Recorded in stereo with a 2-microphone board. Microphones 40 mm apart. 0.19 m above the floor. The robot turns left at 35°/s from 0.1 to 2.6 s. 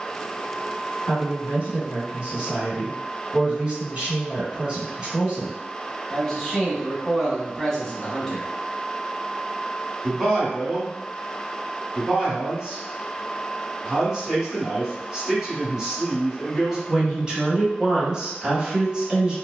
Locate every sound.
1.1 s a woman speaking: 95° right, 1.7 m; by 5.6 s 145° right, 1.7 m
6.1 s a man speaking: 10° left (ahead or behind), 1.0 m
10.0 s a man speaking: 15° right (ahead or behind), 1.4 m
16.9 s a woman speaking: 25° right (ahead or behind), 1.0 m